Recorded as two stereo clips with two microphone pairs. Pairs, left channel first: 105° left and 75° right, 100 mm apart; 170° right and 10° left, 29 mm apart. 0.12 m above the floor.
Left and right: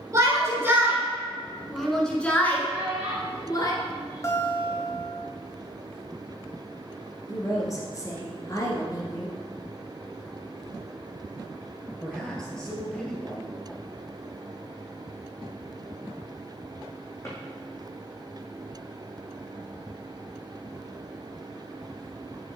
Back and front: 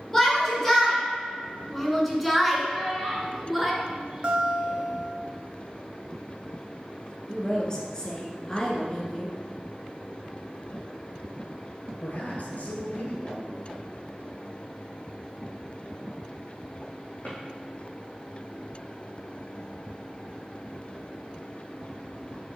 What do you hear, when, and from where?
0.1 s a shout: 105° right, 1.5 m; by 3.7 s 95° left, 1.5 m
2.7 s a child speaking: 90° right, 3 m
4.2 s a guitar: 50° left, 0.7 m
7.3 s a woman speaking: 135° left, 1.7 m
12.0 s a man speaking: 175° right, 2.0 m
17.2 s a drawer: 165° left, 2.5 m